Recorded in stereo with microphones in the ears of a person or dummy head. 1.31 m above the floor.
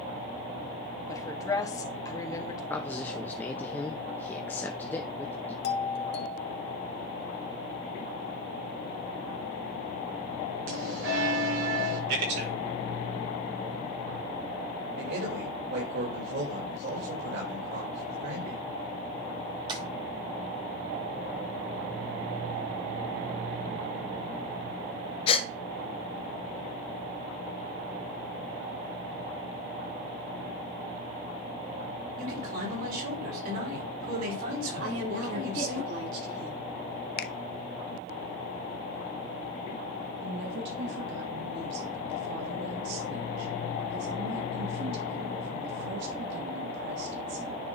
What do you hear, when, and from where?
1.1 s a woman speaking: 25° left (ahead or behind), 1.9 m
2.7 s a man speaking: 10° left (ahead or behind), 0.6 m
5.6 s a doorbell: 55° left (ahead or behind), 1.6 m
10.7 s a bell: 85° right, 6 m
12.1 s a man speaking: 65° right (ahead or behind), 4 m
15.0 s a man speaking: 70° right (ahead or behind), 5 m
19.7 s tapping: 25° right (ahead or behind), 1.5 m
25.3 s a gasp: 35° left (ahead or behind), 0.9 m
32.2 s a man speaking: 55° right (ahead or behind), 5 m
34.8 s a woman speaking: 85° right, 5 m
37.2 s a finger snap: 60° left (ahead or behind), 0.8 m
40.2 s a woman speaking: 65° right (ahead or behind), 1.3 m